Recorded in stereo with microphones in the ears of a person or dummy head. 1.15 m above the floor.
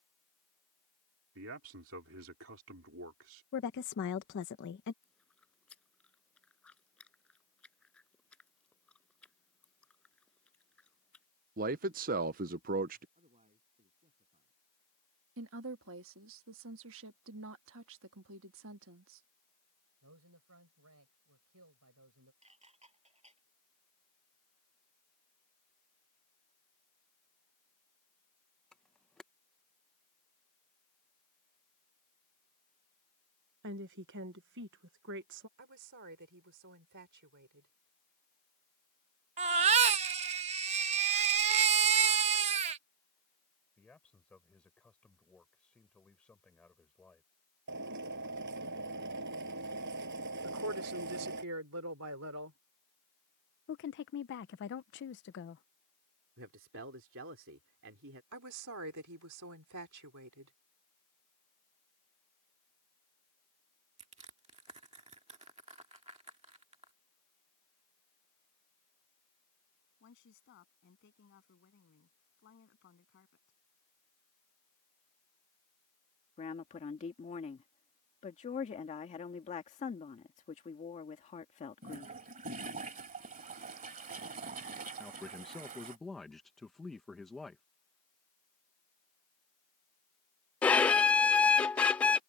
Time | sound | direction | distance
1.4 | a man speaking | 70° right (ahead or behind) | ?
3.5 | a woman speaking | 55° left (ahead or behind) | ?
5.0 | chewing | 5° left (ahead or behind) | ?
11.6 | a man speaking | 40° right (ahead or behind) | ?
13.2 | a man speaking | 35° right (ahead or behind) | ?
15.4 | a woman speaking | 70° right (ahead or behind) | ?
20.0 | a man speaking | 85° right | ?
22.4 | dishes clattering | 30° right (ahead or behind) | ?
28.7 | a camera shutter | 5° left (ahead or behind) | ?
33.6 | a woman speaking | 60° right (ahead or behind) | ?
35.6 | a woman speaking | 65° right (ahead or behind) | ?
39.4 | a baby crying | 35° right (ahead or behind) | ?
43.8 | a man speaking | 5° left (ahead or behind) | ?
47.7 | a drill | 60° right (ahead or behind) | ?
50.4 | a man speaking | 85° right | ?
53.7 | a woman speaking | 55° left (ahead or behind) | ?
56.4 | a man speaking | 65° right (ahead or behind) | ?
58.3 | a woman speaking | 85° right | ?
64.0 | crushing | 30° right (ahead or behind) | ?
70.0 | a woman speaking | 60° left (ahead or behind) | ?
76.4 | a woman speaking | 30° left (ahead or behind) | ?
81.8 | a toilet flushing | 40° right (ahead or behind) | ?
85.0 | a man speaking | centre (ahead or behind) | ?
90.6 | a violin | 5° left (ahead or behind) | ?